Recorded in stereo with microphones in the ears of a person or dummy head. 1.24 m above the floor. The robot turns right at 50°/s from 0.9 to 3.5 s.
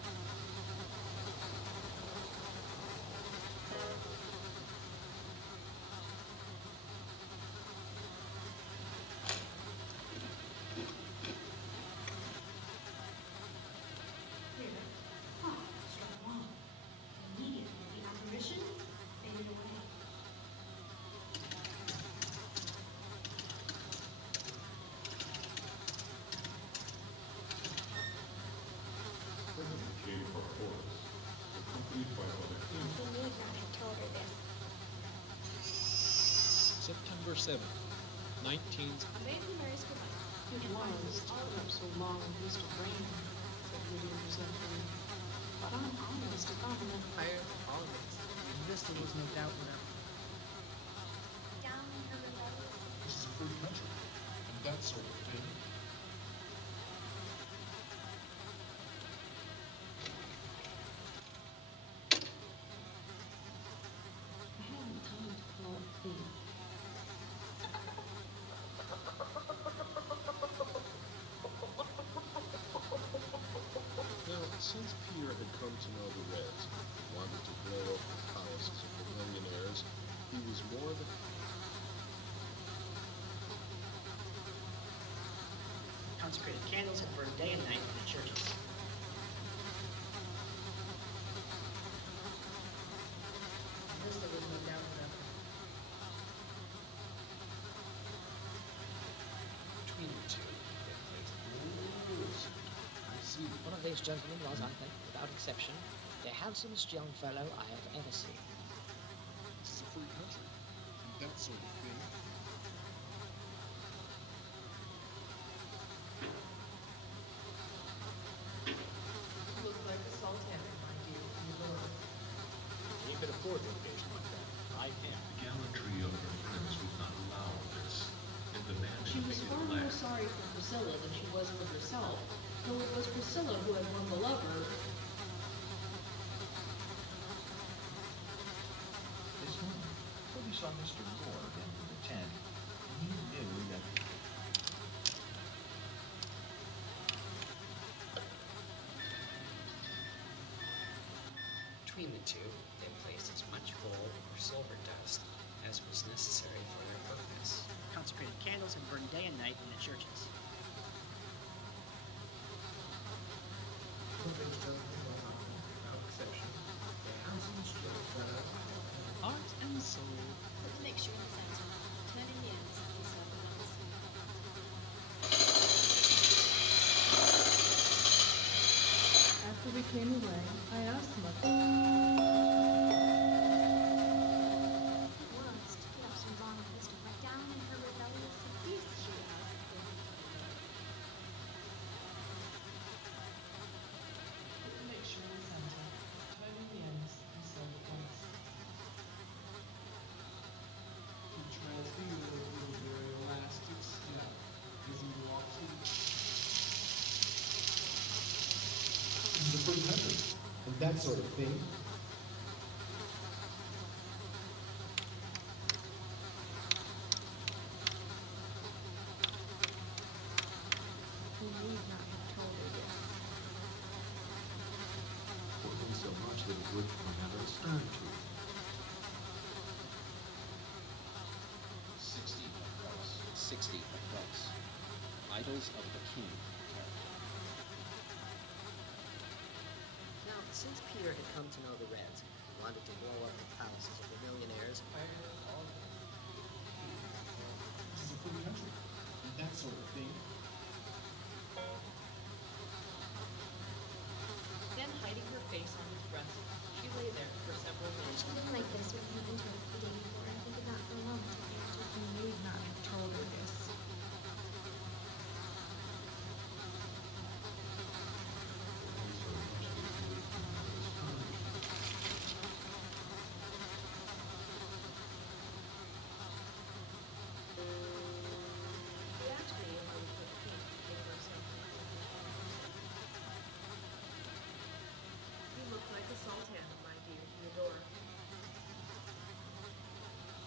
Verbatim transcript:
September seventh, nineteen... Amazing Mary's goodnight. It was to put up so long with Mister Brain, said Lydia resentfully. But I'm honest, if I'm an empire, always. And Vista was no doubt whatever. Down in her rebellious... This is a free country, and that sort of thing. I haven't time to call it thief. Now, since Peter had come to know the Reds and wanted to blow up the palaces of the millionaires, he was more than... Consecrated candles had burned day and night in the churches. Vista was no doubt whatever. Between the two, they placed walls. I see. One of these gentlemen was, I think, without exception, the handsomest young fellow I have ever seen. This is a free country, and that sort of thing. You look like a sultan, my dear Theodora. He could afford litigation like that. I can't. The gallantry of her friends would not allow this, and the man she was far more sorry for Priscilla than she was for herself, though it was Priscilla who had won the lover. This morning, Toby saw Mister Lord enter the tent, and he knew that... Between the two, they placed as much gold or silver dust as was necessary for their purpose. Consecrated candles had burned day and night in the churches. One of these gentlemen was, I think, without exception, the handsomest young fellow I have ever... Heart and soul. Put the mixture in the centre. Turn in the ends and serve at once. After we came away, I asked Mother. It was to put up so long with Mister Brett down in her rebellious abuse she was, according to the lady. Put the mixture in the centre, turn in the ends, and serve at once. He treads the earth with a very elastic step as he walks with... This is a free country, and that sort of thing. He need not have told her this. For him so much that it would run out of the stern tube. Sixty across. Sixty across. Idols of the King character. Now, since Peter had come to know the Reds and wanted to blow up the palaces of the millionaires... All this. This is a free country, and that sort of thing. Then, hiding her face on his breast, she lay there for several minutes. Had she been like this when he entered the day before, he could not for a moment have dared to... He need not have told her this. For him so much that it would run out of the stern tube. He asked me if I would take pains to give myself and call myself Priscilla. You look like a sultan, my dear Theodora.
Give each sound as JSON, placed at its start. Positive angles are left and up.
{"t": 3.7, "sound": "a piano", "side_deg": -45, "distance_m": 6.5}
{"t": 9.2, "sound": "chewing", "side_deg": 5, "distance_m": 3.0}
{"t": 14.6, "sound": "a woman speaking", "side_deg": 60, "distance_m": 3.0}
{"t": 21.3, "sound": "typing on a keyboard", "side_deg": 45, "distance_m": 8.0}
{"t": 27.9, "sound": "a squeak", "side_deg": -45, "distance_m": 4.0}
{"t": 29.6, "sound": "a man speaking", "side_deg": 10, "distance_m": 9.0}
{"t": 33.0, "sound": "a woman speaking", "side_deg": 30, "distance_m": 2.5}
{"t": 35.4, "sound": "a baby crying", "side_deg": -80, "distance_m": 4.0}
{"t": 36.8, "sound": "a man speaking", "side_deg": 35, "distance_m": 0.6}
{"t": 39.1, "sound": "a woman speaking", "side_deg": -80, "distance_m": 1.8}
{"t": 40.5, "sound": "a woman speaking", "side_deg": 20, "distance_m": 3.0}
{"t": 47.2, "sound": "a man speaking", "side_deg": -60, "distance_m": 0.7}
{"t": 48.5, "sound": "a man speaking", "side_deg": 70, "distance_m": 0.6}
{"t": 51.6, "sound": "a woman speaking", "side_deg": -75, "distance_m": 5.0}
{"t": 53.0, "sound": "a man speaking", "side_deg": 35, "distance_m": 3.0}
{"t": 60.0, "sound": "keys jangling", "side_deg": 0, "distance_m": 2.5}
{"t": 64.6, "sound": "a woman speaking", "side_deg": 10, "distance_m": 2.0}
{"t": 67.6, "sound": "laughter", "side_deg": 25, "distance_m": 3.5}
{"t": 74.3, "sound": "a man speaking", "side_deg": 25, "distance_m": 0.9}
{"t": 86.2, "sound": "a man speaking", "side_deg": -80, "distance_m": 4.0}
{"t": 88.3, "sound": "cutlery clinking", "side_deg": 5, "distance_m": 1.2}
{"t": 93.9, "sound": "a man speaking", "side_deg": 60, "distance_m": 6.0}
{"t": 99.9, "sound": "a man speaking", "side_deg": -75, "distance_m": 2.0}
{"t": 101.4, "sound": "a man speaking", "side_deg": 75, "distance_m": 2.0}
{"t": 103.7, "sound": "a man speaking", "side_deg": -25, "distance_m": 0.6}
{"t": 109.6, "sound": "a man speaking", "side_deg": -45, "distance_m": 0.7}
{"t": 116.2, "sound": "hammering", "side_deg": -80, "distance_m": 7.5}
{"t": 119.5, "sound": "a woman speaking", "side_deg": 50, "distance_m": 7.0}
{"t": 123.0, "sound": "a man speaking", "side_deg": 20, "distance_m": 1.6}
{"t": 125.3, "sound": "a man speaking", "side_deg": 0, "distance_m": 9.0}
{"t": 129.1, "sound": "a woman speaking", "side_deg": 35, "distance_m": 7.5}
{"t": 139.4, "sound": "a man speaking", "side_deg": -5, "distance_m": 5.0}
{"t": 144.0, "sound": "a crack", "side_deg": -55, "distance_m": 3.0}
{"t": 148.8, "sound": "a microwave", "side_deg": 15, "distance_m": 7.0}
{"t": 151.9, "sound": "a man speaking", "side_deg": 75, "distance_m": 1.7}
{"t": 157.9, "sound": "a man speaking", "side_deg": 60, "distance_m": 0.6}
{"t": 164.2, "sound": "a man speaking", "side_deg": -80, "distance_m": 5.0}
{"t": 169.2, "sound": "a woman speaking", "side_deg": 35, "distance_m": 0.7}
{"t": 170.6, "sound": "a woman speaking", "side_deg": 50, "distance_m": 3.0}
{"t": 175.2, "sound": "hammering", "side_deg": 40, "distance_m": 5.5}
{"t": 179.4, "sound": "a woman speaking", "side_deg": -25, "distance_m": 2.0}
{"t": 181.4, "sound": "a bell", "side_deg": -65, "distance_m": 0.6}
{"t": 185.2, "sound": "a woman speaking", "side_deg": 75, "distance_m": 1.8}
{"t": 187.2, "sound": "a woman speaking", "side_deg": 70, "distance_m": 1.4}
{"t": 188.6, "sound": "a woman speaking", "side_deg": -80, "distance_m": 2.5}
{"t": 194.6, "sound": "a woman speaking", "side_deg": -80, "distance_m": 3.5}
{"t": 201.3, "sound": "a woman speaking", "side_deg": 70, "distance_m": 7.0}
{"t": 205.8, "sound": "frying", "side_deg": -50, "distance_m": 0.8}
{"t": 209.3, "sound": "a man speaking", "side_deg": -40, "distance_m": 3.0}
{"t": 215.0, "sound": "a clap", "side_deg": -60, "distance_m": 2.0}
{"t": 221.4, "sound": "a woman speaking", "side_deg": -55, "distance_m": 0.5}
{"t": 225.6, "sound": "a man speaking", "side_deg": -85, "distance_m": 2.0}
{"t": 232.0, "sound": "a man speaking", "side_deg": 5, "distance_m": 7.5}
{"t": 233.3, "sound": "a man speaking", "side_deg": -25, "distance_m": 0.6}
{"t": 240.2, "sound": "a man speaking", "side_deg": 70, "distance_m": 0.8}
{"t": 244.9, "sound": "a man speaking", "side_deg": -60, "distance_m": 3.0}
{"t": 247.9, "sound": "a man speaking", "side_deg": -45, "distance_m": 6.0}
{"t": 251.6, "sound": "a piano", "side_deg": -35, "distance_m": 1.6}
{"t": 254.8, "sound": "a woman speaking", "side_deg": -35, "distance_m": 2.5}
{"t": 258.0, "sound": "a woman speaking", "side_deg": 65, "distance_m": 3.5}
{"t": 261.9, "sound": "a woman speaking", "side_deg": 85, "distance_m": 1.4}
{"t": 268.8, "sound": "a man speaking", "side_deg": -75, "distance_m": 7.0}
{"t": 271.6, "sound": "tearing paper", "side_deg": -40, "distance_m": 0.7}
{"t": 277.6, "sound": "a guitar", "side_deg": 45, "distance_m": 0.8}
{"t": 279.2, "sound": "a woman speaking", "side_deg": -75, "distance_m": 1.8}
{"t": 285.6, "sound": "a woman speaking", "side_deg": -65, "distance_m": 2.5}